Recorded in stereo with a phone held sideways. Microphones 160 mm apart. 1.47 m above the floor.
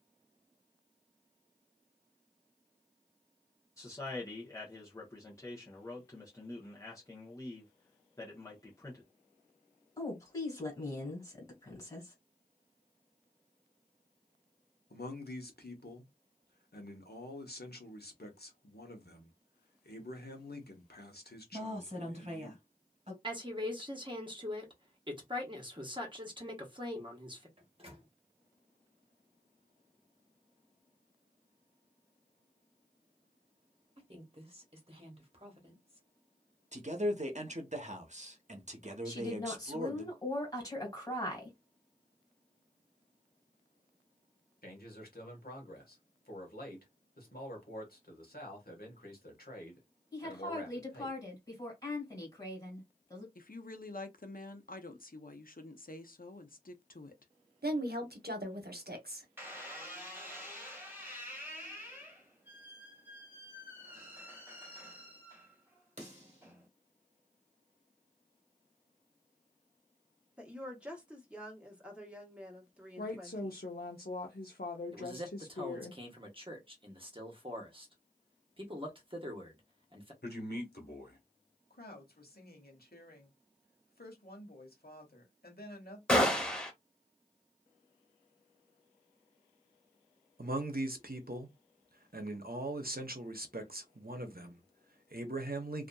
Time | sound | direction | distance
3.8 | a man speaking | 20° left (ahead or behind) | 0.8 m
10.0 | a woman speaking | 20° left (ahead or behind) | 1.7 m
14.9 | a man speaking | 85° left | 0.8 m
21.5 | a woman speaking | 45° right (ahead or behind) | 1.5 m
23.2 | a woman speaking | 30° right (ahead or behind) | 1.0 m
27.6 | a microwave | 35° right (ahead or behind) | 1.1 m
34.0 | a woman speaking | 40° right (ahead or behind) | 1.2 m
36.7 | a man speaking | 45° right (ahead or behind) | 0.7 m
39.0 | a woman speaking | 25° left (ahead or behind) | 1.7 m
44.6 | a man speaking | 70° left (ahead or behind) | 1.3 m
50.1 | a woman speaking | 20° left (ahead or behind) | 1.7 m
53.4 | a woman speaking | 65° left (ahead or behind) | 0.5 m
57.6 | a woman speaking | 80° right | 0.8 m
59.4 | a squeak | 15° right (ahead or behind) | 1.6 m
66.0 | a snare drum | 45° right (ahead or behind) | 1.2 m
70.4 | a woman speaking | 10° right (ahead or behind) | 1.1 m
73.0 | a woman speaking | 75° left (ahead or behind) | 0.6 m
74.9 | a man speaking | 35° right (ahead or behind) | 1.0 m
80.2 | a man speaking | 85° left | 1.2 m
81.7 | a woman speaking | 75° left (ahead or behind) | 1.0 m
86.1 | a gunshot | 5° left (ahead or behind) | 0.8 m
90.4 | a man speaking | 70° right (ahead or behind) | 0.7 m